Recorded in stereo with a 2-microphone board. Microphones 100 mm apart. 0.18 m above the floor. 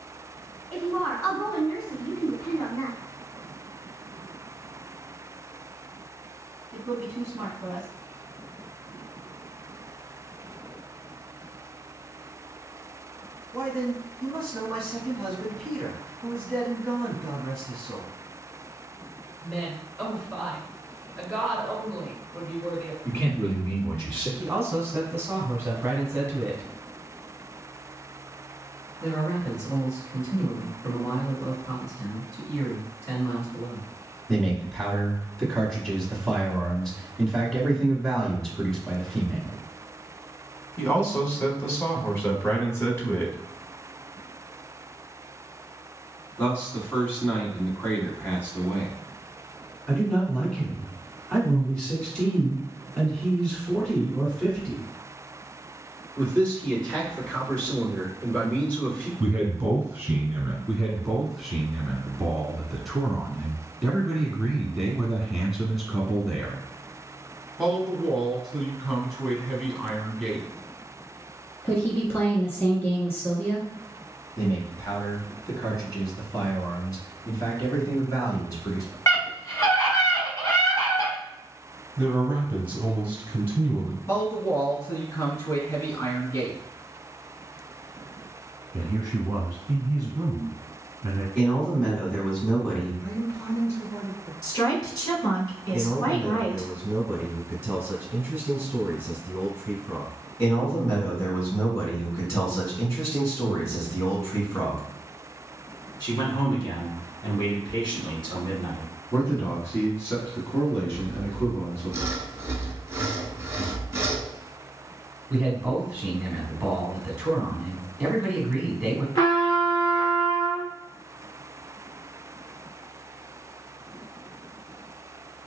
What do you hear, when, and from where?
0.7 s a woman speaking: 15° left (ahead or behind), 1.4 m; by 2.9 s 50° left (ahead or behind), 2.5 m
6.7 s a woman speaking: 25° right (ahead or behind), 1.5 m
13.5 s a man speaking: 10° left (ahead or behind), 1.2 m
19.4 s a woman speaking: 5° left (ahead or behind), 1.8 m
23.1 s a man speaking: 25° left (ahead or behind), 1.7 m
24.4 s a man speaking: 25° right (ahead or behind), 1.2 m
29.0 s a man speaking: 30° left (ahead or behind), 1.9 m
34.3 s a man speaking: 5° left (ahead or behind), 1.2 m
40.8 s a man speaking: 25° left (ahead or behind), 1.0 m
46.4 s a man speaking: 20° left (ahead or behind), 1.0 m
49.9 s a man speaking: 10° left (ahead or behind), 1.7 m
56.2 s a man speaking: 15° left (ahead or behind), 1.9 m
59.2 s a man speaking: 25° right (ahead or behind), 1.3 m
60.7 s a man speaking: centre (ahead or behind), 1.2 m
67.6 s a man speaking: centre (ahead or behind), 1.2 m
71.6 s a woman speaking: 20° left (ahead or behind), 1.2 m
74.4 s a man speaking: 40° left (ahead or behind), 1.3 m
79.1 s a scream: 40° left (ahead or behind), 1.3 m
82.0 s a man speaking: 20° right (ahead or behind), 1.2 m
84.1 s a man speaking: 30° left (ahead or behind), 1.8 m
88.7 s a man speaking: 35° right (ahead or behind), 1.3 m
91.3 s a man speaking: 10° left (ahead or behind), 1.5 m
93.0 s a woman speaking: 25° left (ahead or behind), 1.3 m
94.4 s a woman speaking: 45° left (ahead or behind), 1.3 m
95.7 s a man speaking: 20° right (ahead or behind), 1.2 m
100.4 s a man speaking: 35° left (ahead or behind), 1.8 m
106.0 s a man speaking: 50° left (ahead or behind), 1.7 m
109.1 s a man speaking: 25° left (ahead or behind), 1.1 m
110.9 s sawing: 30° right (ahead or behind), 0.7 m
115.3 s a man speaking: 15° right (ahead or behind), 1.3 m
119.2 s a trumpet: 45° left (ahead or behind), 1.8 m